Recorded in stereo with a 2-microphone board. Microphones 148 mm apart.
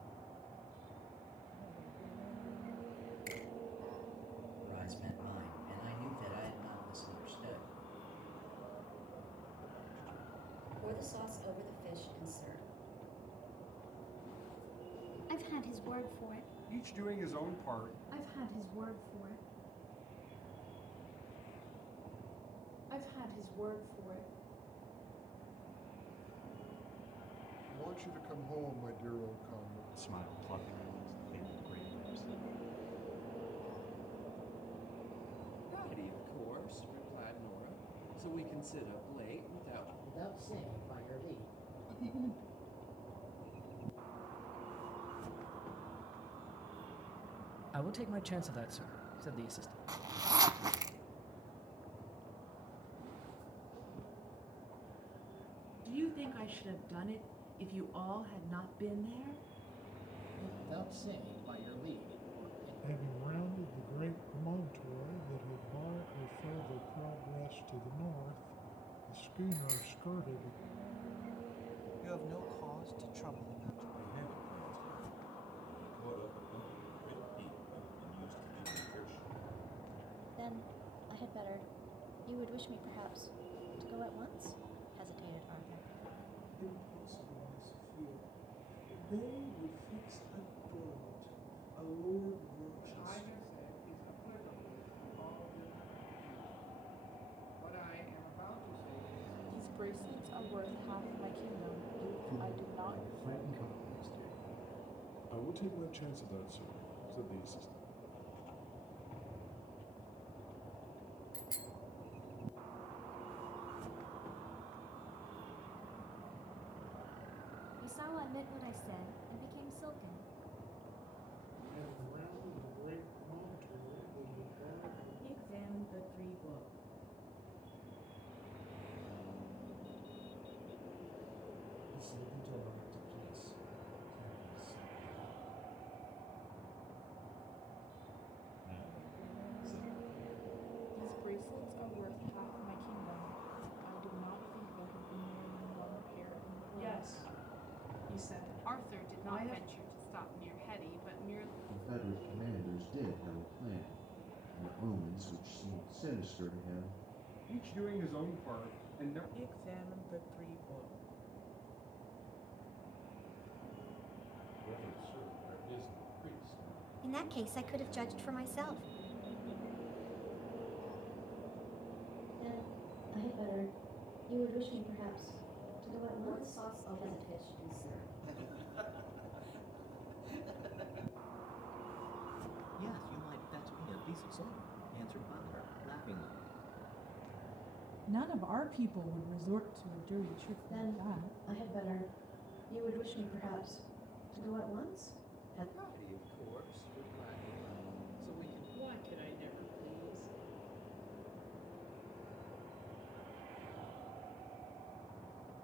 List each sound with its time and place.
3.3 s a finger snap: 85° right, 6.5 m
4.6 s a man speaking: 75° right (ahead or behind), 7.5 m
10.8 s a woman speaking: 75° right (ahead or behind), 6 m
15.3 s a woman speaking: 60° left (ahead or behind), 2.5 m
16.7 s a man speaking: 20° left (ahead or behind), 2 m
18.1 s a woman speaking: 20° right (ahead or behind), 3 m
22.9 s a woman speaking: 20° right (ahead or behind), 6 m
27.7 s a man speaking: 5° left (ahead or behind), 1.6 m
29.9 s a man speaking: 50° left (ahead or behind), 2 m
35.7 s a woman speaking: 65° left (ahead or behind), 3 m
40.0 s a man speaking: 30° left (ahead or behind), 5 m
41.9 s a giggle: 5° right (ahead or behind), 1.9 m
47.7 s a man speaking: centre (ahead or behind), 1.1 m
49.9 s a zipper: 25° right (ahead or behind), 0.8 m
55.9 s a woman speaking: 10° right (ahead or behind), 3 m
60.6 s a man speaking: 45° right (ahead or behind), 2 m
62.8 s a man speaking: 55° left (ahead or behind), 1.9 m
69.5 s a bicycle bell: 85° right, 9 m
72.0 s a man speaking: 5° left (ahead or behind), 1.1 m
73.9 s a man speaking: 60° left (ahead or behind), 4 m
78.7 s a clink: 75° left (ahead or behind), 5 m
80.4 s a woman speaking: 35° right (ahead or behind), 1.1 m
86.6 s a woman speaking: 20° right (ahead or behind), 9.5 m
92.8 s a man speaking: 55° left (ahead or behind), 3 m
99.5 s a woman speaking: 35° right (ahead or behind), 1.9 m
102.0 s a man speaking: 30° right (ahead or behind), 8 m
105.3 s a man speaking: 50° left (ahead or behind), 4 m
111.3 s a bicycle bell: 30° left (ahead or behind), 2 m
117.8 s a woman speaking: 25° right (ahead or behind), 2.5 m
121.7 s a man speaking: 75° right (ahead or behind), 6 m
125.2 s a woman speaking: 15° left (ahead or behind), 7 m
131.9 s a man speaking: 40° right (ahead or behind), 6.5 m
138.7 s a man speaking: 75° right (ahead or behind), 6 m
140.9 s a woman speaking: 60° left (ahead or behind), 3 m
146.8 s a woman speaking: 5° right (ahead or behind), 4 m
148.7 s a woman speaking: 15° left (ahead or behind), 2.5 m
151.6 s a man speaking: 35° right (ahead or behind), 3 m
157.5 s a man speaking: 10° left (ahead or behind), 3 m
159.3 s a woman speaking: 5° left (ahead or behind), 1.6 m
164.7 s a man speaking: 35° left (ahead or behind), 6.5 m
167.0 s a woman speaking: centre (ahead or behind), 1.3 m
172.4 s a woman speaking: 35° right (ahead or behind), 7 m
176.2 s a woman speaking: 30° left (ahead or behind), 5 m
178.2 s laughter: 40° right (ahead or behind), 3 m
182.8 s a man speaking: 30° left (ahead or behind), 3 m
188.1 s a woman speaking: 40° right (ahead or behind), 1.6 m
190.7 s a woman speaking: 25° left (ahead or behind), 7.5 m
195.7 s a woman speaking: 25° left (ahead or behind), 5 m
198.8 s a woman speaking: 70° right (ahead or behind), 4 m